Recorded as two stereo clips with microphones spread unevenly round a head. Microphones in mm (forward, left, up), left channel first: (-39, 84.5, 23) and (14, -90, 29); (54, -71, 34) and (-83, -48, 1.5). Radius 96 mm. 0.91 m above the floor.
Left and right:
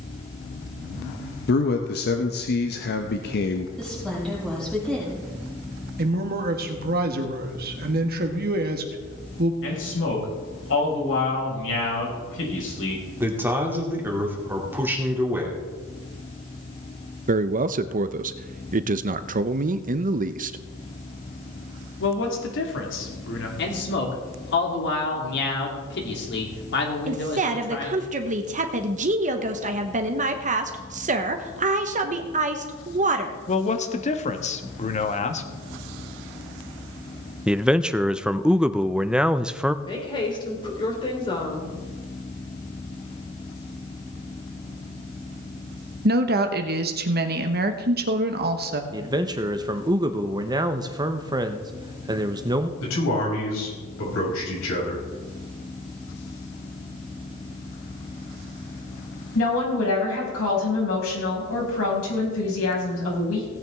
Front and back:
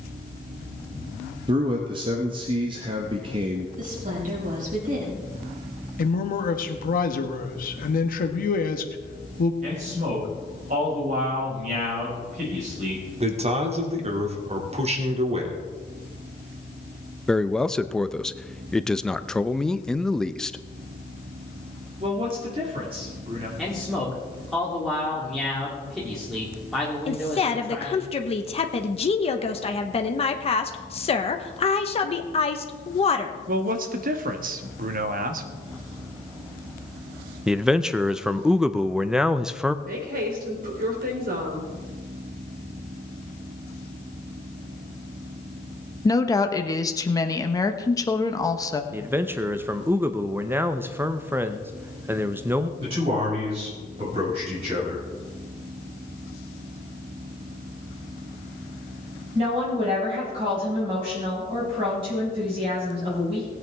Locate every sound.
1.5 s a man speaking: 125° left, 1.0 m
3.8 s a woman speaking: 165° right, 5 m
6.0 s a man speaking: 30° right, 1.1 m
9.6 s a man speaking: 120° left, 5 m
13.2 s a man speaking: 155° right, 2.5 m
17.3 s a man speaking: 105° right, 0.6 m
22.0 s a man speaking: 115° left, 2 m
23.6 s a man speaking: 85° left, 3 m
27.1 s a woman speaking: 50° right, 1.0 m
33.5 s a man speaking: 160° left, 1.2 m
37.5 s a man speaking: 155° right, 0.5 m
39.9 s a woman speaking: 170° left, 3.5 m
46.0 s a woman speaking: 80° right, 1.3 m
48.9 s a man speaking: 135° right, 0.8 m
52.8 s a man speaking: 110° left, 6 m
59.4 s a woman speaking: 110° left, 5.5 m